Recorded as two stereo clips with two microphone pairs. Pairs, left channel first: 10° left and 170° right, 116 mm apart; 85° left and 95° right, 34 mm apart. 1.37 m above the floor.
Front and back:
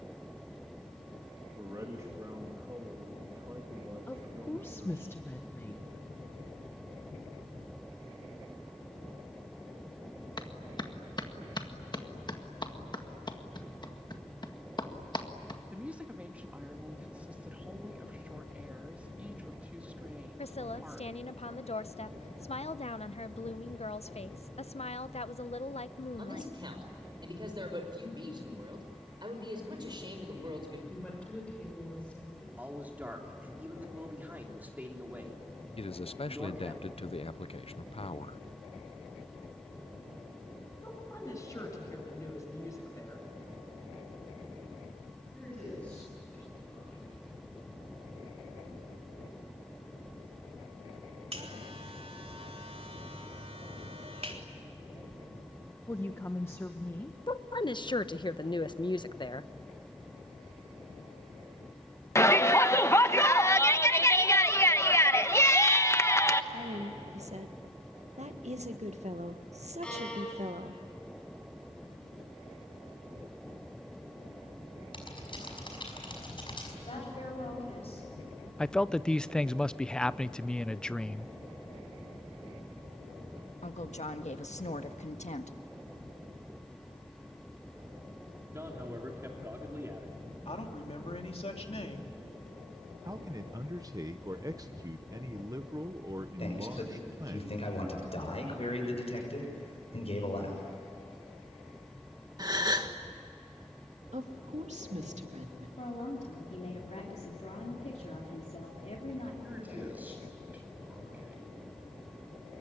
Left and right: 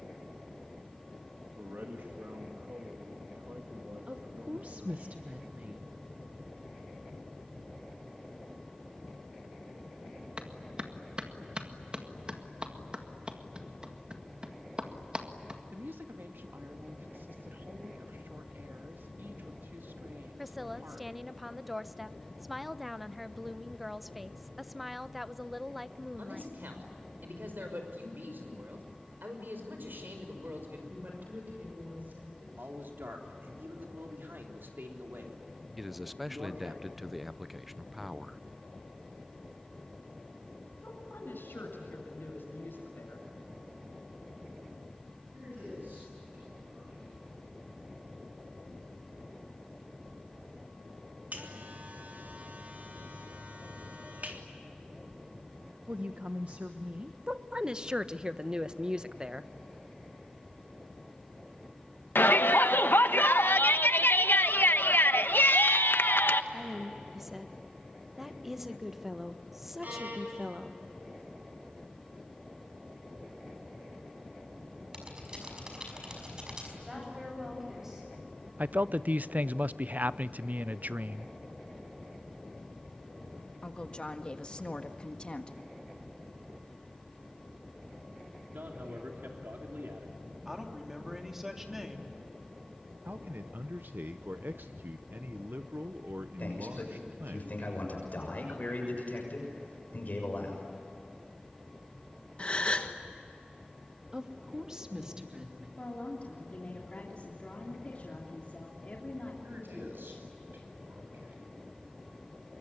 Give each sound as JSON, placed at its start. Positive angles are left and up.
{"t": 1.6, "sound": "a man speaking", "azimuth_deg": -105, "distance_m": 2.0}
{"t": 4.1, "sound": "a woman speaking", "azimuth_deg": -55, "distance_m": 1.3}
{"t": 10.4, "sound": "a clap", "azimuth_deg": -35, "distance_m": 1.8}
{"t": 15.7, "sound": "a woman speaking", "azimuth_deg": -90, "distance_m": 2.0}
{"t": 20.4, "sound": "a woman speaking", "azimuth_deg": -10, "distance_m": 0.8}
{"t": 26.2, "sound": "a man speaking", "azimuth_deg": -120, "distance_m": 5.5}
{"t": 30.9, "sound": "a woman speaking", "azimuth_deg": -65, "distance_m": 7.0}
{"t": 32.6, "sound": "a man speaking", "azimuth_deg": -90, "distance_m": 3.5}
{"t": 35.8, "sound": "a man speaking", "azimuth_deg": -10, "distance_m": 0.6}
{"t": 40.8, "sound": "a woman speaking", "azimuth_deg": 75, "distance_m": 7.5}
{"t": 45.3, "sound": "a man speaking", "azimuth_deg": -65, "distance_m": 9.0}
{"t": 51.3, "sound": "a buzzer", "azimuth_deg": -135, "distance_m": 3.5}
{"t": 55.9, "sound": "a woman speaking", "azimuth_deg": -55, "distance_m": 1.1}
{"t": 57.3, "sound": "a woman speaking", "azimuth_deg": -35, "distance_m": 0.9}
{"t": 62.1, "sound": "a shout", "azimuth_deg": 80, "distance_m": 1.2}
{"t": 66.5, "sound": "a woman speaking", "azimuth_deg": 180, "distance_m": 1.5}
{"t": 69.8, "sound": "a violin", "azimuth_deg": -70, "distance_m": 5.0}
{"t": 74.9, "sound": "typing on a keyboard", "azimuth_deg": -30, "distance_m": 6.0}
{"t": 76.8, "sound": "a woman speaking", "azimuth_deg": -20, "distance_m": 9.5}
{"t": 78.6, "sound": "a man speaking", "azimuth_deg": -70, "distance_m": 0.6}
{"t": 83.6, "sound": "a woman speaking", "azimuth_deg": 20, "distance_m": 1.5}
{"t": 88.5, "sound": "a man speaking", "azimuth_deg": -100, "distance_m": 2.5}
{"t": 90.5, "sound": "a man speaking", "azimuth_deg": -20, "distance_m": 2.5}
{"t": 93.0, "sound": "a man speaking", "azimuth_deg": -110, "distance_m": 0.9}
{"t": 96.4, "sound": "a man speaking", "azimuth_deg": 45, "distance_m": 6.5}
{"t": 102.4, "sound": "a gasp", "azimuth_deg": 140, "distance_m": 1.5}
{"t": 104.1, "sound": "a woman speaking", "azimuth_deg": -165, "distance_m": 2.5}
{"t": 105.8, "sound": "a woman speaking", "azimuth_deg": 30, "distance_m": 3.0}
{"t": 109.4, "sound": "a man speaking", "azimuth_deg": -90, "distance_m": 8.5}